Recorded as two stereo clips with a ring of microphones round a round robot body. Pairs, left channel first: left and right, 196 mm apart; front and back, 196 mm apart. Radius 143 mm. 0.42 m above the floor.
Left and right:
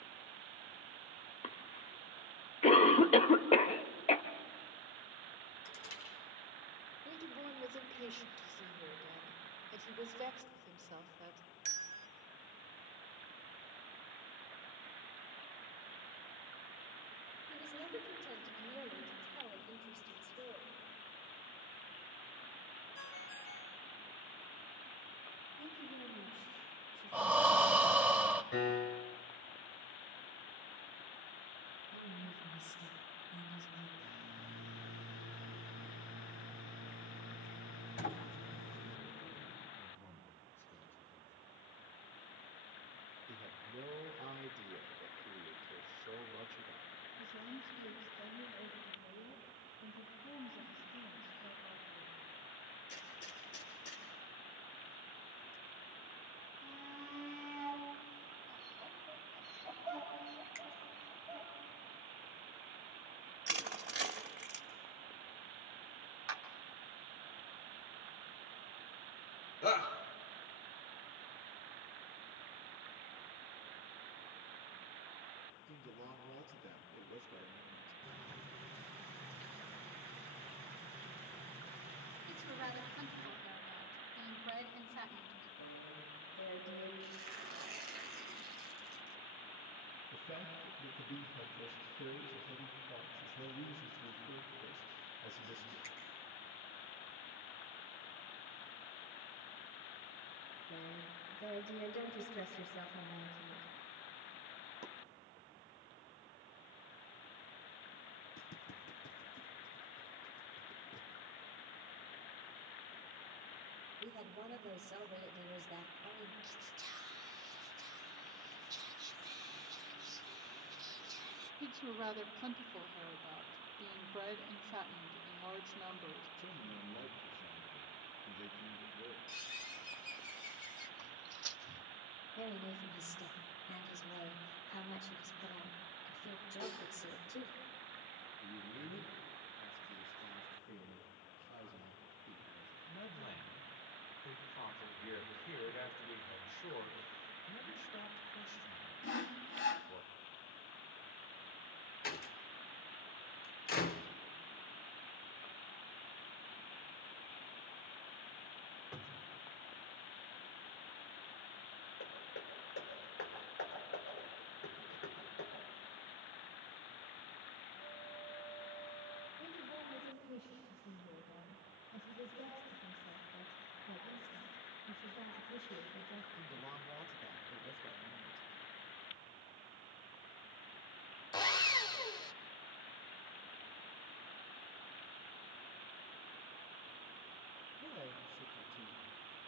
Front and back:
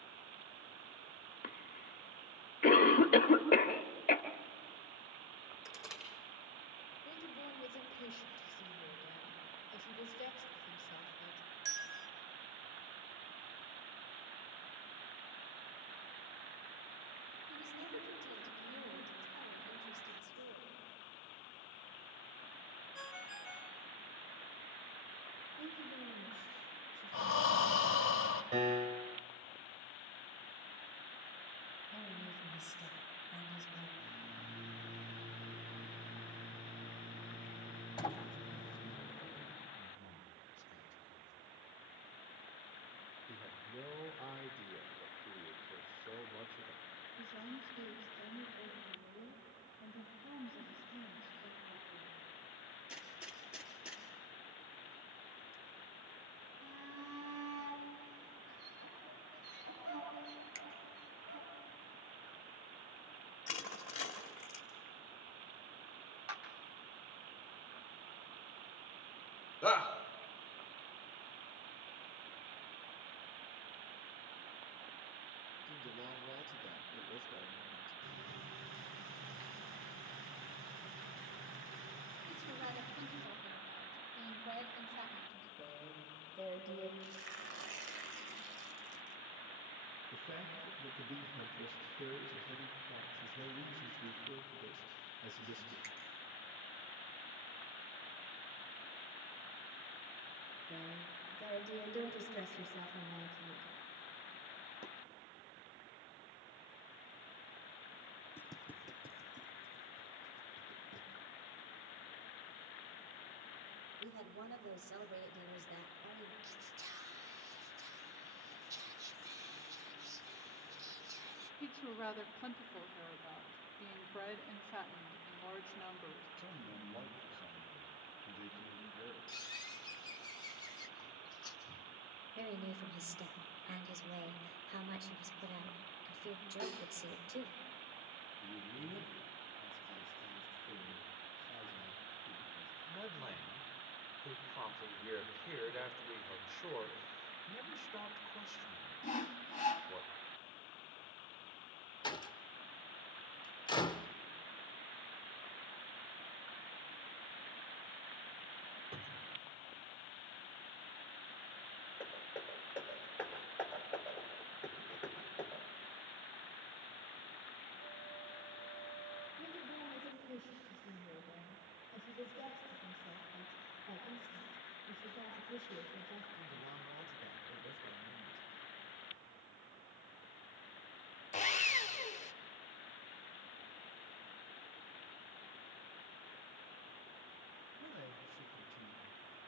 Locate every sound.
1.4 s a cough: 40° left, 1.5 m
5.7 s crushing: 95° left, 8 m
7.0 s a woman speaking: 40° right, 1.9 m
11.7 s a bell: 115° right, 0.6 m
17.5 s a woman speaking: 170° right, 9 m
22.9 s a ringtone: 95° left, 3 m
25.6 s a woman speaking: 150° left, 5.5 m
27.1 s breathing: 10° right, 1.2 m
28.5 s a piano: 130° left, 1.6 m
31.9 s a woman speaking: 90° left, 8 m
34.0 s a microwave: 105° right, 1.8 m
38.0 s a sliding door: 70° left, 2 m
39.8 s a man speaking: 170° left, 3.5 m
43.3 s a man speaking: 105° right, 1.3 m
47.2 s a woman speaking: 140° left, 6 m
52.9 s a gunshot: 95° left, 5 m
56.6 s a shout: 170° right, 8.5 m
60.5 s a finger snap: 155° right, 0.9 m
63.5 s crushing: 60° right, 2 m
66.3 s a clap: 110° right, 2.0 m
69.6 s a shout: 80° left, 1.7 m
75.7 s a woman speaking: 135° left, 5 m
78.0 s boiling: 175° left, 4 m
82.3 s a woman speaking: 125° right, 2.5 m
85.6 s a woman speaking: 115° left, 10 m
87.0 s tearing paper: 140° right, 0.8 m
90.1 s a man speaking: 135° left, 4 m
95.8 s a finger snap: 145° left, 5.5 m
100.7 s a woman speaking: 120° left, 5.5 m
104.8 s a pop: 125° right, 0.7 m
108.4 s footsteps: 80° left, 1.2 m; by 111.1 s 155° left, 3.5 m
114.0 s a woman speaking: 155° right, 1.9 m
116.4 s whispering: 130° right, 0.7 m
121.6 s a woman speaking: 70° right, 0.9 m
126.4 s a man speaking: 115° left, 3 m
129.3 s a bird: 60° left, 1.8 m
131.0 s footsteps: 75° right, 0.8 m
132.3 s a woman speaking: 145° left, 1.7 m
136.6 s a snare drum: 140° left, 3.5 m
138.4 s a man speaking: 120° left, 6.5 m
142.9 s a man speaking: 90° left, 2.0 m
149.0 s sawing: 55° left, 0.8 m
152.0 s a door slam: 65° left, 0.8 m
158.9 s a cupboard door: 170° right, 1.1 m
162.0 s hammering: 80° left, 3.5 m
167.8 s a flute: straight behind, 3.5 m
169.4 s a woman speaking: 125° left, 8 m
176.3 s a woman speaking: 175° right, 2.5 m
181.3 s sawing: 30° left, 0.5 m
187.8 s a man speaking: 175° left, 5.5 m